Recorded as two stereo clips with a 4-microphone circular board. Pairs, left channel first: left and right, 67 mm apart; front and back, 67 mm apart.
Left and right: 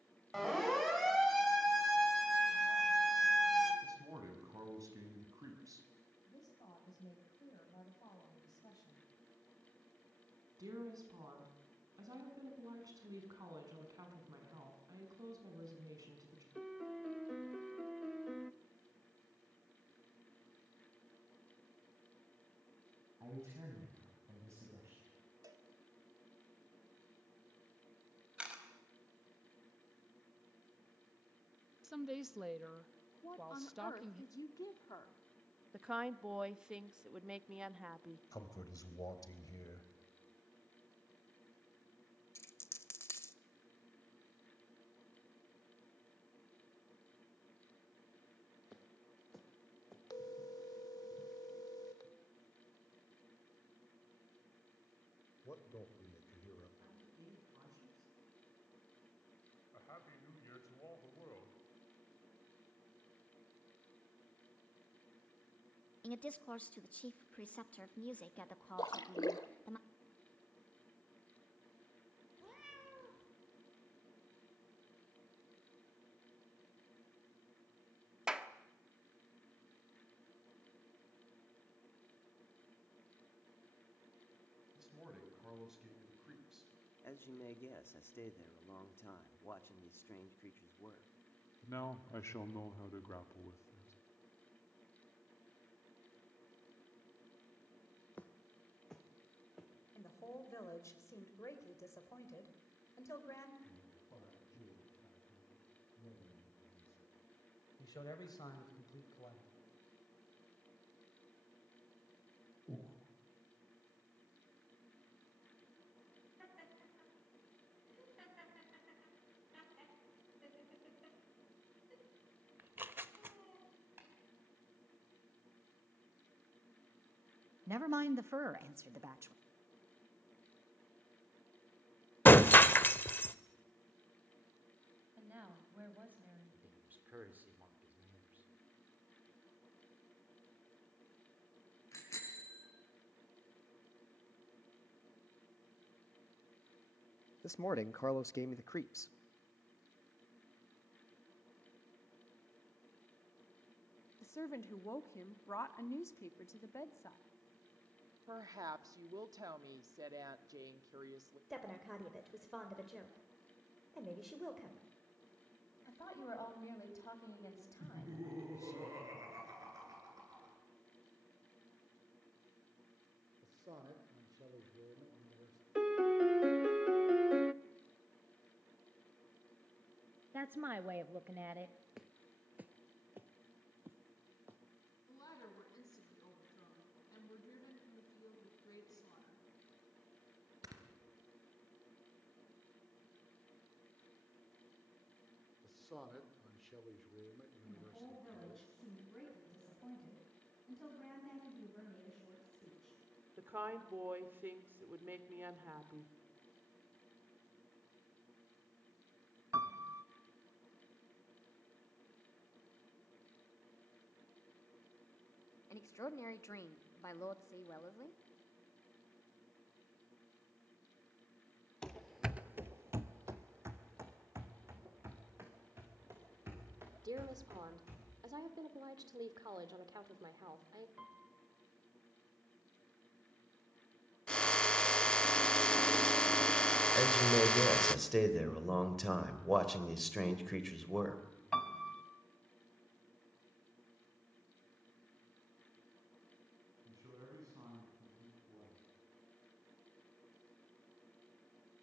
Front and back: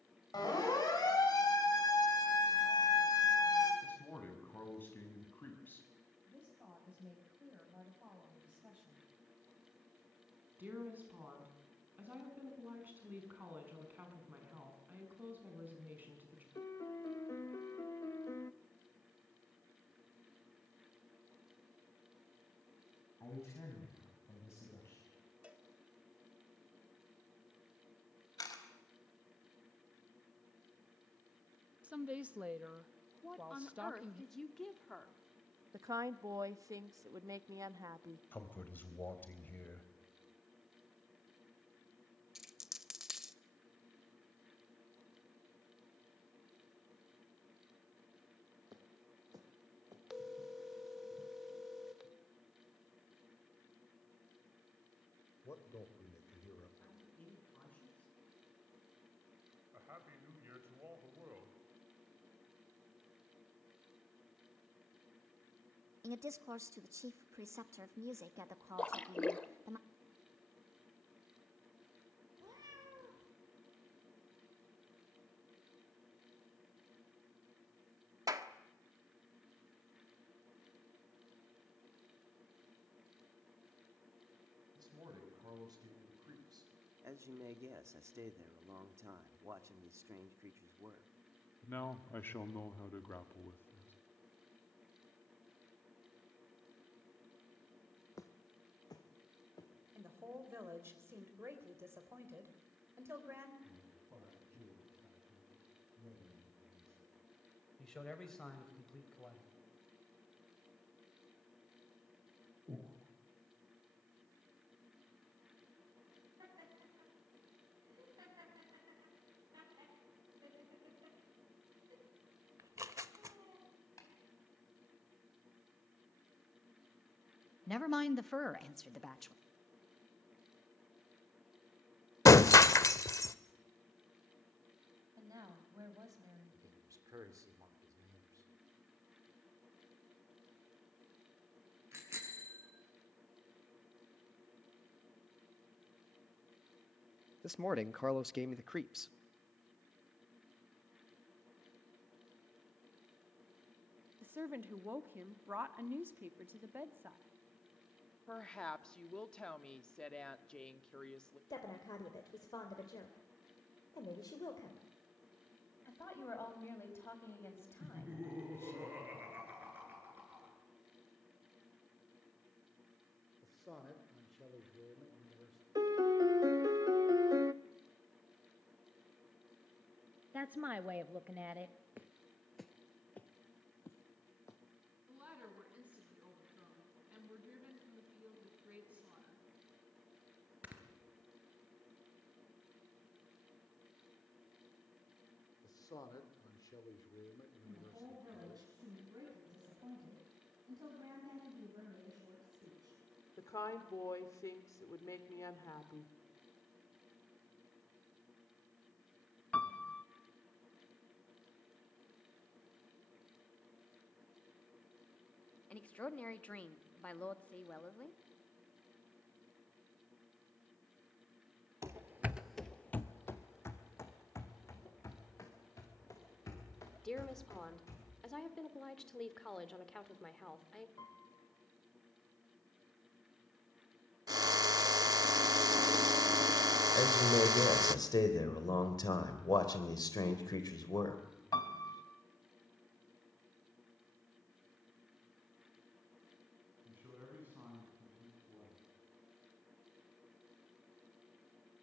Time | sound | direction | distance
0.3 | a siren | straight ahead | 9 m
3.8 | a man speaking | 60° right | 6 m
6.3 | a woman speaking | 110° left | 5 m
10.6 | a woman speaking | 115° right | 6 m
16.6 | a piano | straight ahead | 0.8 m
23.2 | a man speaking | 45° right | 6.5 m
25.4 | a cowbell | 110° right | 2 m
28.4 | a camera shutter | 15° right | 4 m
31.8 | a woman speaking | 165° right | 0.7 m
33.2 | a woman speaking | 85° left | 1.7 m
35.7 | a woman speaking | 165° right | 0.8 m
38.3 | a man speaking | 60° left | 3 m
42.4 | a dropped coin | 100° left | 0.6 m
48.7 | footsteps | 175° right | 2 m
50.1 | a phone ringing | 95° left | 1.1 m
55.4 | a man speaking | 45° left | 3.5 m
56.8 | a man speaking | 65° right | 10 m
59.7 | a man speaking | 130° left | 3.5 m
66.0 | a woman speaking | 155° left | 1.0 m
68.8 | a splash | 70° left | 1.2 m
72.4 | a cat meowing | 170° right | 3.5 m
78.3 | a clap | 170° right | 1.4 m
84.8 | a man speaking | 175° right | 5.5 m
87.0 | a man speaking | 140° left | 1.4 m
91.6 | a man speaking | 55° left | 1.6 m
98.2 | footsteps | 25° left | 1.5 m
100.0 | a woman speaking | 130° left | 3.5 m
103.6 | a man speaking | 125° left | 6 m
107.8 | a man speaking | 80° left | 4.5 m
112.7 | breathing | 170° left | 5 m
116.4 | laughter | 175° right | 7.5 m
122.6 | tearing paper | 145° right | 0.9 m
124.0 | tapping | 35° right | 4.5 m
127.7 | a woman speaking | 80° right | 1.0 m
132.2 | breaking glass | 30° left | 0.8 m
135.2 | a woman speaking | 155° right | 4 m
136.5 | a man speaking | 150° right | 3 m
141.9 | a bicycle bell | 130° left | 5.5 m
147.4 | a man speaking | 100° left | 0.6 m
154.2 | a woman speaking | 125° left | 1.4 m
158.3 | a woman speaking | 75° right | 1.2 m
161.5 | a woman speaking | 5° right | 2.5 m
165.8 | a woman speaking | 50° left | 5 m
167.8 | laughter | 120° right | 10 m
173.4 | a man speaking | 90° right | 2.5 m
175.8 | a piano | 165° right | 0.8 m
180.3 | a woman speaking | 130° right | 0.7 m
182.0 | footsteps | 165° right | 0.8 m
185.1 | a woman speaking | 115° left | 7.5 m
190.6 | snoring | 115° right | 3 m
195.6 | a man speaking | straight ahead | 3 m
197.7 | a woman speaking | 175° left | 6 m
203.4 | a woman speaking | 30° right | 2 m
209.5 | a piano | 70° right | 1.3 m
215.7 | a woman speaking | 65° left | 1.4 m
221.8 | running footsteps | 165° left | 1.1 m
227.0 | a woman speaking | 80° right | 1.9 m
231.0 | a piano | 20° right | 2.5 m
234.3 | a drill | 165° left | 0.7 m
236.9 | a man speaking | straight ahead | 3.5 m
241.5 | a piano | 10° left | 2 m
246.8 | a man speaking | 120° right | 8 m